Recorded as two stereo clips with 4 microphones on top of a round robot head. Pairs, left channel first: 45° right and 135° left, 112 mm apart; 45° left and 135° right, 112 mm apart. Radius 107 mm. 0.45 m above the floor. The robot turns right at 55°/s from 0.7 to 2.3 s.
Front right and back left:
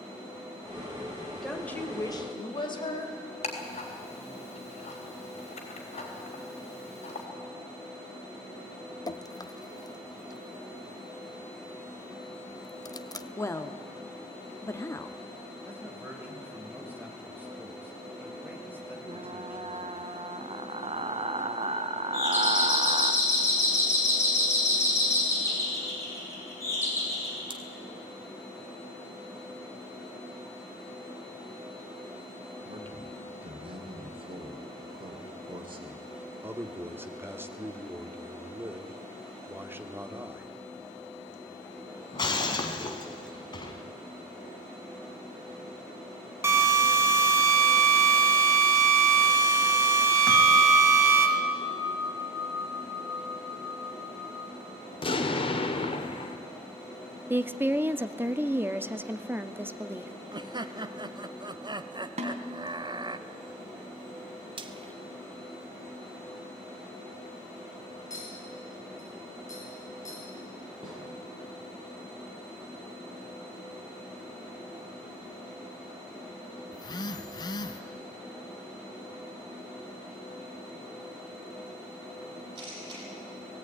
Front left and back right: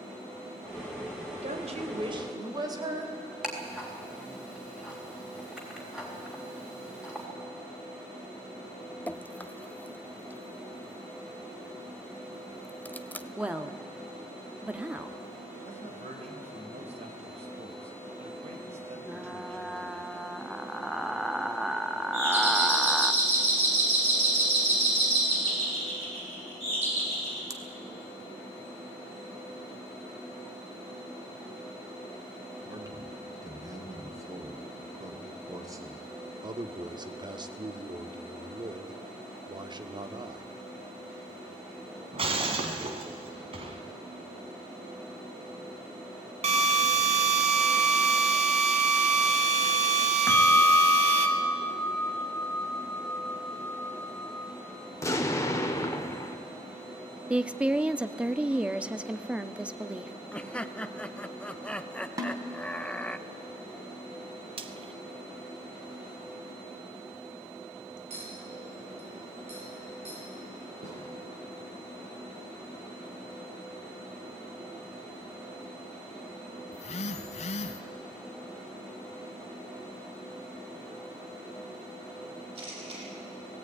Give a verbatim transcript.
Don't you wish you was her? Well, but how? Other boys had passed through the organ and lived. Why should not I? The experience of thirty years has confirmed this belief.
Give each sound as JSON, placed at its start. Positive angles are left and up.
{"t": 1.4, "sound": "a woman speaking", "azimuth_deg": -135, "distance_m": 3.0}
{"t": 3.4, "sound": "ticking", "azimuth_deg": -55, "distance_m": 3.5}
{"t": 9.1, "sound": "dripping", "azimuth_deg": -20, "distance_m": 0.8}
{"t": 13.4, "sound": "a woman speaking", "azimuth_deg": -70, "distance_m": 1.1}
{"t": 15.7, "sound": "a man speaking", "azimuth_deg": -150, "distance_m": 3.5}
{"t": 19.1, "sound": "frying", "azimuth_deg": 135, "distance_m": 0.9}
{"t": 22.1, "sound": "a doorbell", "azimuth_deg": -110, "distance_m": 7.5}
{"t": 27.5, "sound": "chewing", "azimuth_deg": 170, "distance_m": 1.8}
{"t": 32.6, "sound": "a man speaking", "azimuth_deg": 170, "distance_m": 3.0}
{"t": 36.4, "sound": "a man speaking", "azimuth_deg": -160, "distance_m": 1.4}
{"t": 42.1, "sound": "breaking glass", "azimuth_deg": -95, "distance_m": 1.8}
{"t": 46.4, "sound": "a drill", "azimuth_deg": -155, "distance_m": 2.0}
{"t": 50.3, "sound": "a bell", "azimuth_deg": 90, "distance_m": 1.5}
{"t": 54.9, "sound": "an explosion", "azimuth_deg": -15, "distance_m": 1.6}
{"t": 57.3, "sound": "a woman speaking", "azimuth_deg": 165, "distance_m": 0.8}
{"t": 60.3, "sound": "laughter", "azimuth_deg": 120, "distance_m": 1.0}
{"t": 62.2, "sound": "a snare drum", "azimuth_deg": 165, "distance_m": 2.5}
{"t": 64.6, "sound": "frying", "azimuth_deg": -175, "distance_m": 0.9}
{"t": 68.1, "sound": "a clink", "azimuth_deg": -105, "distance_m": 7.0}
{"t": 70.8, "sound": "a snare drum", "azimuth_deg": -140, "distance_m": 8.0}
{"t": 76.7, "sound": "a phone buzzing", "azimuth_deg": 15, "distance_m": 0.7}
{"t": 82.5, "sound": "a camera shutter", "azimuth_deg": -175, "distance_m": 6.5}